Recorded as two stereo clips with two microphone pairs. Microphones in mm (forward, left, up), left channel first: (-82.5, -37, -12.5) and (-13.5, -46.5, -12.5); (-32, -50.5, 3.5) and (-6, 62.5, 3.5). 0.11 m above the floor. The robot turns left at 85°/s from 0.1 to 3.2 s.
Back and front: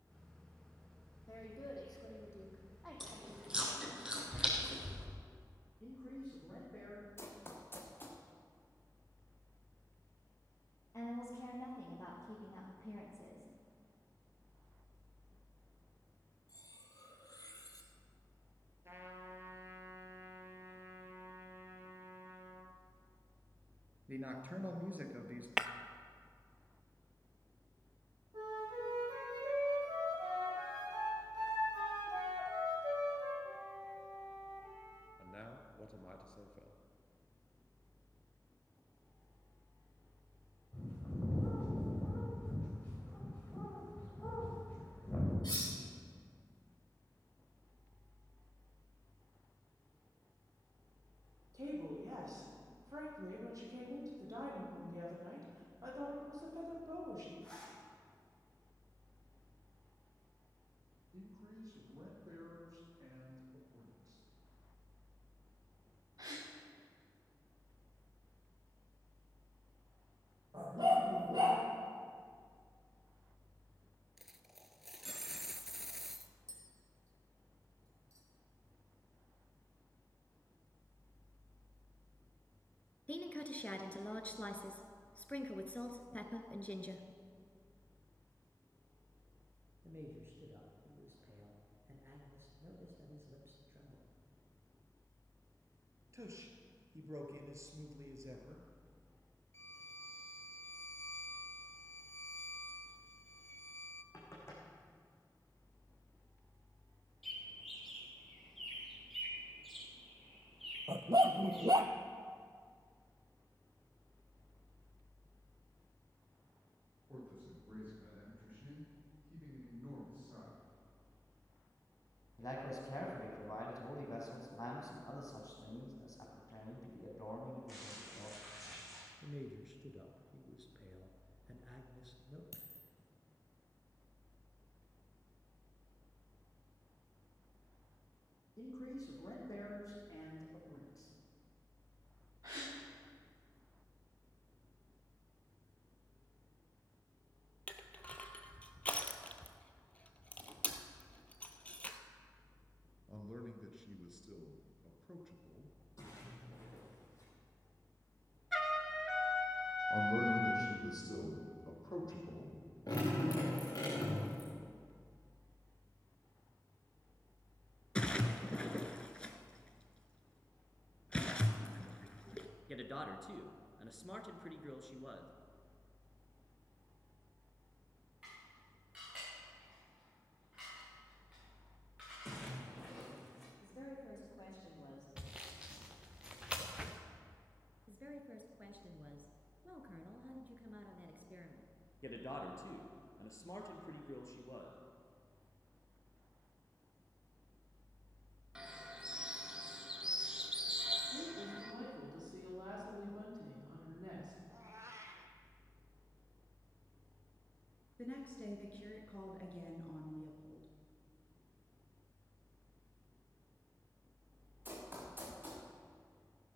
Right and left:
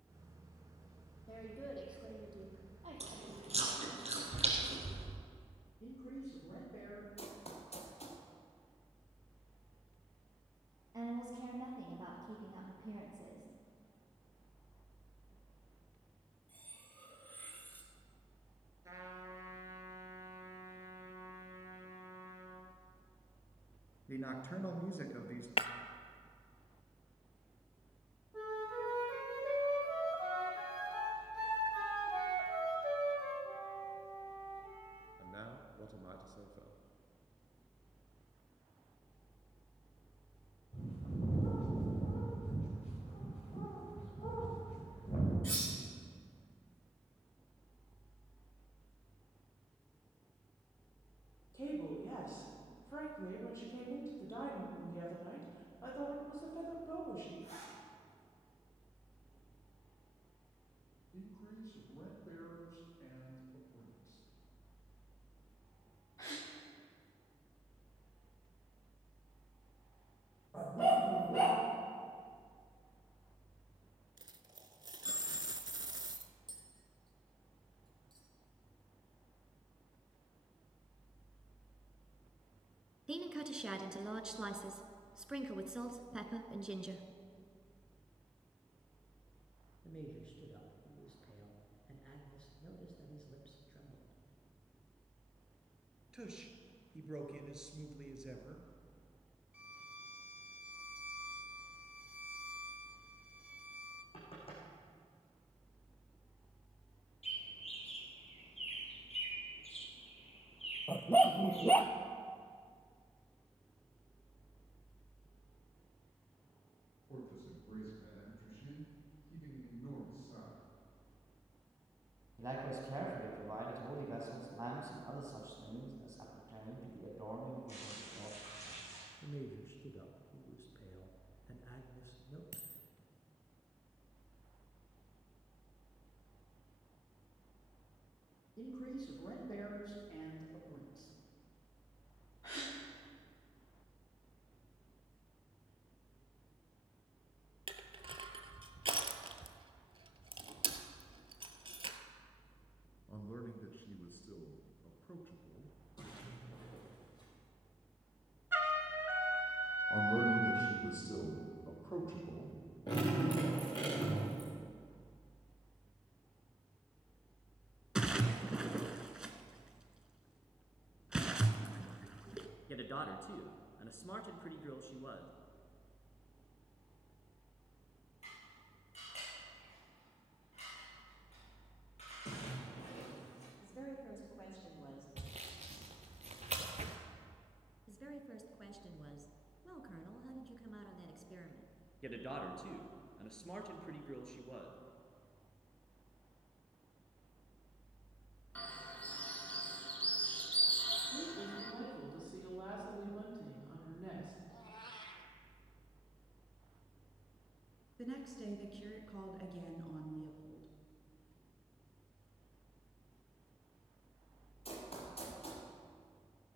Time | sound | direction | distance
1.3 | a woman speaking | 150° right | 3.5 m
3.0 | chewing | 85° left | 3 m
5.8 | a man speaking | 115° right | 6 m
7.2 | running footsteps | 135° right | 2.5 m
10.9 | a woman speaking | 135° left | 2.5 m
16.5 | cutlery clinking | 175° right | 1.5 m
18.9 | a trumpet | 30° left | 1.5 m
24.1 | a man speaking | 55° right | 1.4 m
25.6 | breaking glass | 90° right | 0.5 m
28.3 | a flute | 10° right | 5 m
33.5 | a flute | 100° right | 3 m
35.2 | a man speaking | 105° left | 1.3 m
40.7 | a bird | 120° right | 6 m
45.4 | cutlery clinking | 175° right | 5.5 m
51.5 | a woman speaking | 40° right | 4.5 m
57.4 | a zipper | 110° right | 5 m
61.1 | a man speaking | 40° right | 4.5 m
66.2 | a gasp | 40° right | 3.5 m
70.5 | a dog barking | 35° right | 7 m
74.2 | a dropped coin | 80° left | 0.7 m
76.5 | tapping | 30° left | 2.5 m
83.1 | a woman speaking | 150° left | 1.1 m
89.8 | a man speaking | 30° right | 1.9 m
96.1 | a man speaking | 5° right | 1.8 m
99.5 | a violin | 150° left | 0.6 m
104.1 | knocking | 135° right | 4 m
107.2 | a bird | 100° right | 2.5 m
110.9 | a dog barking | 30° right | 0.7 m
117.1 | a man speaking | 70° right | 7 m
122.4 | a man speaking | 140° left | 4 m
127.7 | crumpling | 95° right | 7 m
129.2 | a man speaking | 95° right | 1.2 m
132.5 | a dropped coin | 20° left | 0.9 m
138.6 | a man speaking | 155° right | 4.5 m
142.4 | a gasp | 45° right | 5 m
147.7 | crushing | 110° left | 0.9 m
153.1 | a man speaking | 85° right | 1.3 m
156.0 | a splash | 150° right | 4 m
158.5 | a trumpet | 90° left | 1.3 m
159.9 | a man speaking | 165° right | 4 m
162.9 | dripping | 155° right | 5.5 m
167.9 | a splash | 145° left | 1.1 m
172.7 | a man speaking | 100° right | 1.1 m
178.2 | dishes clattering | 85° right | 6.5 m
182.2 | a splash | 100° right | 4 m
183.6 | a woman speaking | 170° right | 5.5 m
185.2 | sawing | 70° left | 2.0 m
187.9 | a woman speaking | 15° right | 1.3 m
192.0 | a man speaking | 175° left | 1.7 m
198.6 | a bird | 60° right | 1.2 m
201.1 | a woman speaking | 10° right | 5 m
204.5 | a cat meowing | 60° right | 1.2 m
208.0 | a woman speaking | 170° left | 1.6 m
214.7 | running footsteps | 70° right | 4 m